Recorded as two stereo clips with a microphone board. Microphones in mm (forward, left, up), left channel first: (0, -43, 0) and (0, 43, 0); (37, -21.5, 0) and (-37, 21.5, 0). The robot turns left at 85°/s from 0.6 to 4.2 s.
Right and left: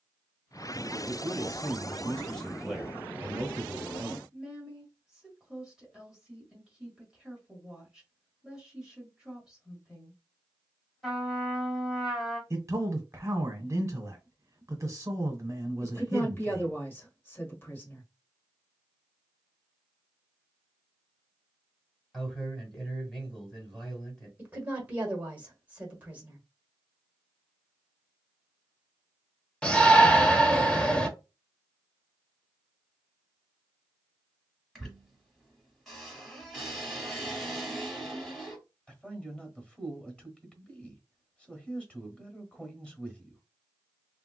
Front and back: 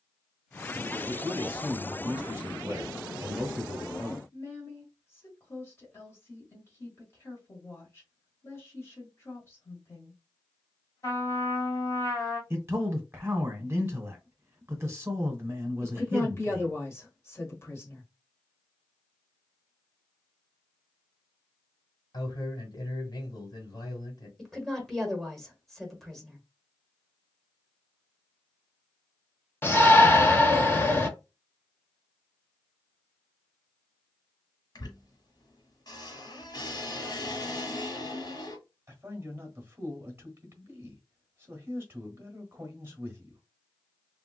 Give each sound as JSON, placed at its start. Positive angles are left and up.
{"t": 1.1, "sound": "a man speaking", "azimuth_deg": -50, "distance_m": 1.8}
{"t": 4.3, "sound": "a woman speaking", "azimuth_deg": 10, "distance_m": 1.3}
{"t": 11.0, "sound": "a trumpet", "azimuth_deg": 5, "distance_m": 2.0}
{"t": 12.5, "sound": "a man speaking", "azimuth_deg": 110, "distance_m": 0.9}
{"t": 15.8, "sound": "a woman speaking", "azimuth_deg": -50, "distance_m": 1.4}
{"t": 22.1, "sound": "a man speaking", "azimuth_deg": -10, "distance_m": 1.9}
{"t": 24.4, "sound": "a woman speaking", "azimuth_deg": 50, "distance_m": 1.2}
{"t": 29.6, "sound": "a shout", "azimuth_deg": -30, "distance_m": 0.9}
{"t": 34.8, "sound": "a squeak", "azimuth_deg": 0, "distance_m": 1.6}
{"t": 38.9, "sound": "a man speaking", "azimuth_deg": -160, "distance_m": 1.2}